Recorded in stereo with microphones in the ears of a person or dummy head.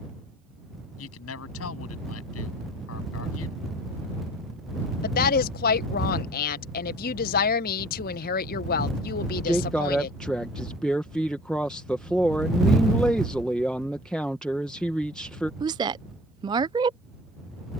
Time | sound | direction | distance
1.0 | a man speaking | 90° left | ?
5.0 | a woman speaking | 60° left (ahead or behind) | ?
9.5 | a woman speaking | 10° left (ahead or behind) | ?
15.6 | a woman speaking | 20° right (ahead or behind) | ?